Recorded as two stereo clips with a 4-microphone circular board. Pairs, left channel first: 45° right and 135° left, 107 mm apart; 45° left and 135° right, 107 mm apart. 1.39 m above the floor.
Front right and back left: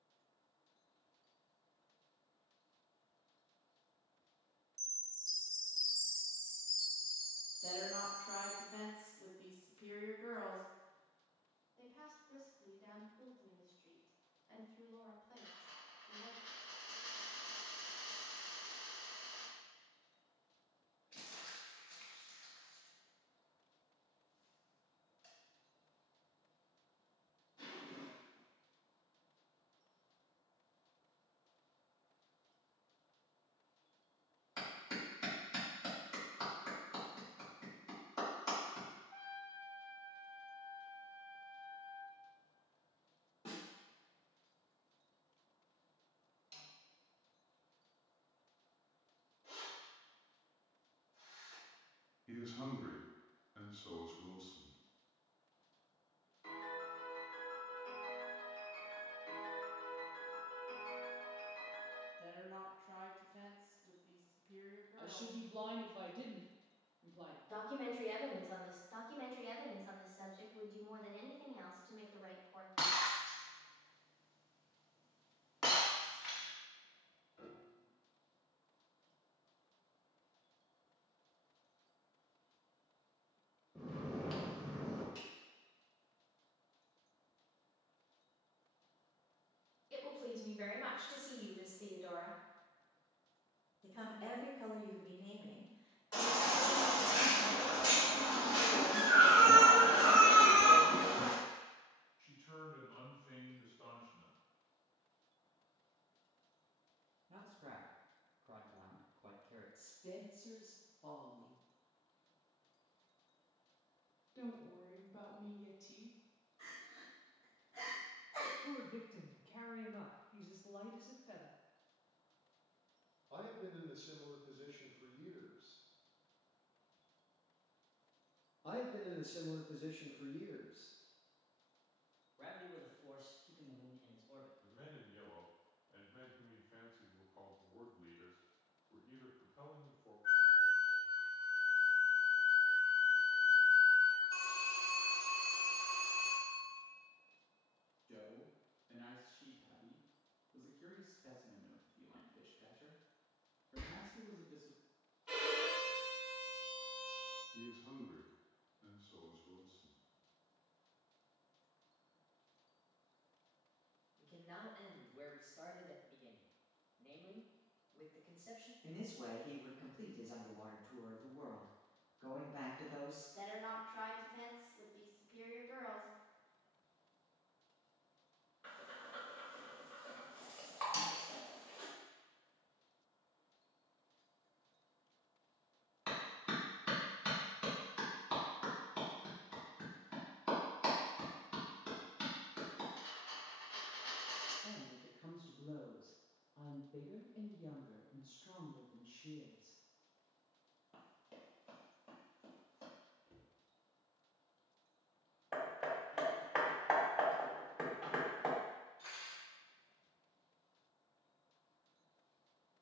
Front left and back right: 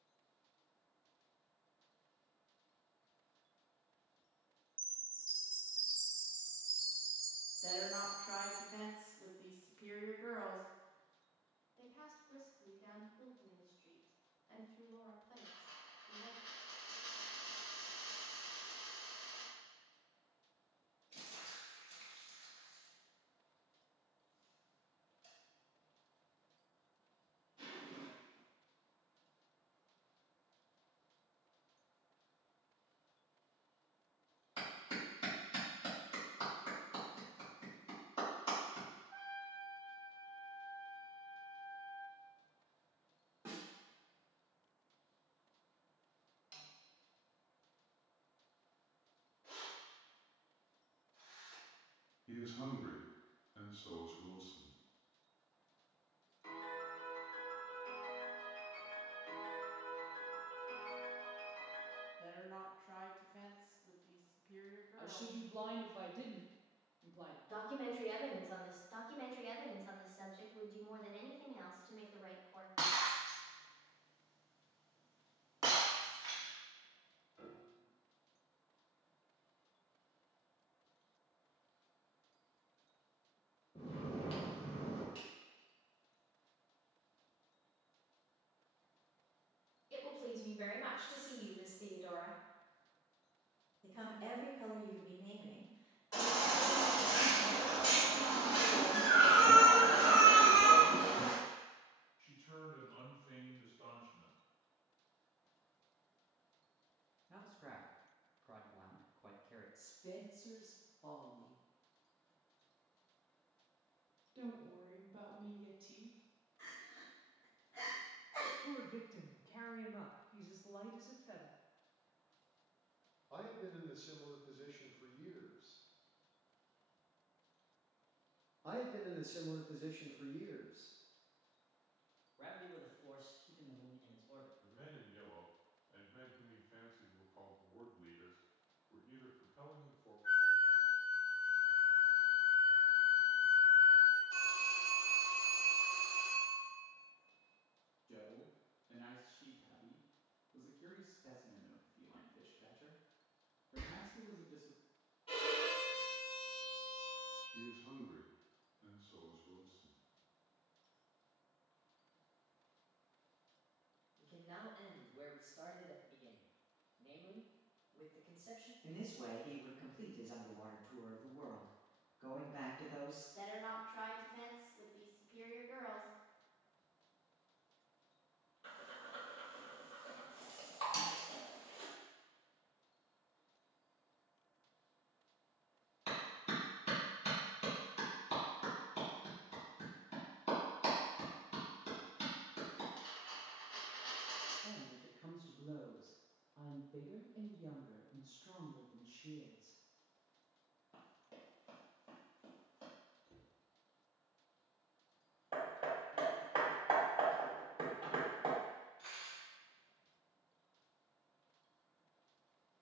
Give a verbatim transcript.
Better not try to fence with these superior girls. They passed briskly down Coulteney Street and through Laura Place. The He is hungry, and so is Wilson. Better not try to fence with these superior girls. I should be blind if I didn't, implied. Documentary evidence on this documentary evidence on this subject would do more than anything else to make the right court. It will please me very much to see you, Miss Theodora. They come every color you could be naming. She turned in unfeigned astonishment. Mousetrap, cried one, quite carried. Spencer's Folly. Don't worry about me, Yetif. Poor victim, carry him up. He's as light as a feather. I have been in a similar position for years. I have been in a similar position for years. Gravity with a force keeping the moon in its orbit. The men in yellow, and men whom he fancied were called ward leaders, were either propelling the force... Joe, a nice she-tabby, was a curious specimen of feline fish catcher. Her master was a dis- He is hungry, and so is Wilson. We can now end where we started at the beginning, namely, with the conception... In this way, he would complete his underwater tour of the world, going back to those... Better not try to fence with these superior girls. And if it comes to blows, I'm bigger and younger and stronger than she is.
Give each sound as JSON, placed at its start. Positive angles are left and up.
{"t": 4.8, "sound": "a chime", "azimuth_deg": -135, "distance_m": 1.0}
{"t": 7.6, "sound": "a woman speaking", "azimuth_deg": -25, "distance_m": 0.8}
{"t": 11.8, "sound": "a woman speaking", "azimuth_deg": 5, "distance_m": 1.4}
{"t": 15.4, "sound": "a dropped coin", "azimuth_deg": 10, "distance_m": 1.1}
{"t": 21.1, "sound": "crumpling", "azimuth_deg": -115, "distance_m": 1.2}
{"t": 27.6, "sound": "a zipper", "azimuth_deg": -95, "distance_m": 0.8}
{"t": 34.6, "sound": "a clap", "azimuth_deg": 10, "distance_m": 1.6}
{"t": 39.1, "sound": "a trumpet", "azimuth_deg": -45, "distance_m": 1.3}
{"t": 43.5, "sound": "a snare drum", "azimuth_deg": -65, "distance_m": 1.0}
{"t": 46.5, "sound": "a snare drum", "azimuth_deg": 150, "distance_m": 0.6}
{"t": 49.4, "sound": "keys jangling", "azimuth_deg": -30, "distance_m": 1.4}
{"t": 52.3, "sound": "a man speaking", "azimuth_deg": 40, "distance_m": 0.7}
{"t": 56.4, "sound": "a piano", "azimuth_deg": -10, "distance_m": 1.0}
{"t": 62.2, "sound": "a woman speaking", "azimuth_deg": 140, "distance_m": 0.8}
{"t": 65.0, "sound": "a woman speaking", "azimuth_deg": 165, "distance_m": 0.6}
{"t": 67.5, "sound": "a woman speaking", "azimuth_deg": 10, "distance_m": 1.7}
{"t": 68.9, "sound": "a woman speaking", "azimuth_deg": -50, "distance_m": 1.3}
{"t": 72.8, "sound": "breaking glass", "azimuth_deg": -130, "distance_m": 1.4}
{"t": 77.4, "sound": "a piano", "azimuth_deg": -80, "distance_m": 1.2}
{"t": 83.8, "sound": "snoring", "azimuth_deg": 45, "distance_m": 0.7}
{"t": 85.2, "sound": "a finger snap", "azimuth_deg": 5, "distance_m": 1.4}
{"t": 89.9, "sound": "a woman speaking", "azimuth_deg": 30, "distance_m": 1.1}
{"t": 93.8, "sound": "a woman speaking", "azimuth_deg": -5, "distance_m": 1.3}
{"t": 96.1, "sound": "a baby crying", "azimuth_deg": -5, "distance_m": 1.9}
{"t": 102.2, "sound": "a man speaking", "azimuth_deg": -110, "distance_m": 1.1}
{"t": 107.3, "sound": "a man speaking", "azimuth_deg": 145, "distance_m": 0.7}
{"t": 109.8, "sound": "a woman speaking", "azimuth_deg": -15, "distance_m": 0.7}
{"t": 114.3, "sound": "a woman speaking", "azimuth_deg": -105, "distance_m": 0.8}
{"t": 116.6, "sound": "crying", "azimuth_deg": -20, "distance_m": 1.6}
{"t": 118.6, "sound": "a woman speaking", "azimuth_deg": -10, "distance_m": 0.6}
{"t": 123.3, "sound": "a man speaking", "azimuth_deg": 140, "distance_m": 0.6}
{"t": 128.6, "sound": "a man speaking", "azimuth_deg": -70, "distance_m": 0.7}
{"t": 132.4, "sound": "a man speaking", "azimuth_deg": 0, "distance_m": 1.6}
{"t": 134.6, "sound": "a man speaking", "azimuth_deg": -15, "distance_m": 1.9}
{"t": 140.2, "sound": "a flute", "azimuth_deg": -15, "distance_m": 1.6}
{"t": 144.3, "sound": "a phone ringing", "azimuth_deg": -15, "distance_m": 1.9}
{"t": 148.1, "sound": "a man speaking", "azimuth_deg": 15, "distance_m": 2.0}
{"t": 153.8, "sound": "a door slam", "azimuth_deg": 5, "distance_m": 1.5}
{"t": 155.3, "sound": "a violin", "azimuth_deg": 55, "distance_m": 0.5}
{"t": 157.5, "sound": "a man speaking", "azimuth_deg": -105, "distance_m": 0.8}
{"t": 164.2, "sound": "a man speaking", "azimuth_deg": -125, "distance_m": 0.8}
{"t": 168.8, "sound": "a man speaking", "azimuth_deg": -15, "distance_m": 1.7}
{"t": 173.3, "sound": "a woman speaking", "azimuth_deg": -35, "distance_m": 1.3}
{"t": 178.6, "sound": "breathing", "azimuth_deg": 30, "distance_m": 0.9}
{"t": 180.9, "sound": "a snare drum", "azimuth_deg": 85, "distance_m": 0.7}
{"t": 186.1, "sound": "a clap", "azimuth_deg": 30, "distance_m": 1.1}
{"t": 193.0, "sound": "a dropped coin", "azimuth_deg": -20, "distance_m": 1.3}
{"t": 194.6, "sound": "a woman speaking", "azimuth_deg": -80, "distance_m": 0.6}
{"t": 200.9, "sound": "running footsteps", "azimuth_deg": 50, "distance_m": 1.5}
{"t": 203.3, "sound": "a cupboard door", "azimuth_deg": -160, "distance_m": 0.5}
{"t": 205.5, "sound": "hammering", "azimuth_deg": -140, "distance_m": 0.5}
{"t": 209.0, "sound": "cutlery clinking", "azimuth_deg": -30, "distance_m": 1.7}